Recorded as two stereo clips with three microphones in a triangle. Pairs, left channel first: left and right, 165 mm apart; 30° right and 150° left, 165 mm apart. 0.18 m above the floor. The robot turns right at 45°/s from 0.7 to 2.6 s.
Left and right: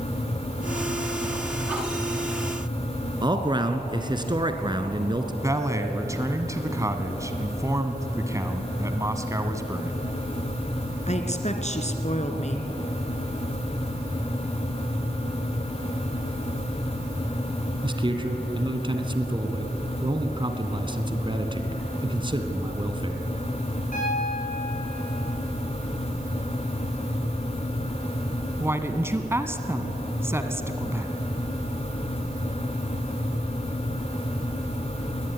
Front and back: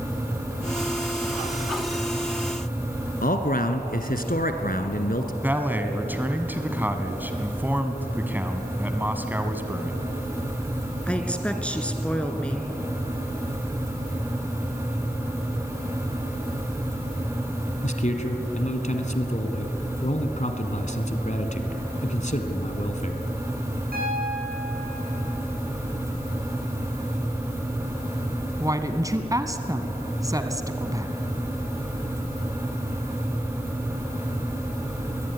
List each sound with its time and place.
3.2 s a man speaking: 30° right, 2.0 m
5.4 s a man speaking: 140° right, 1.5 m
11.1 s a woman speaking: 50° left, 2 m
17.8 s a man speaking: 40° right, 1.8 m
23.9 s a piano: 125° left, 7.5 m
28.6 s a woman speaking: 155° right, 1.4 m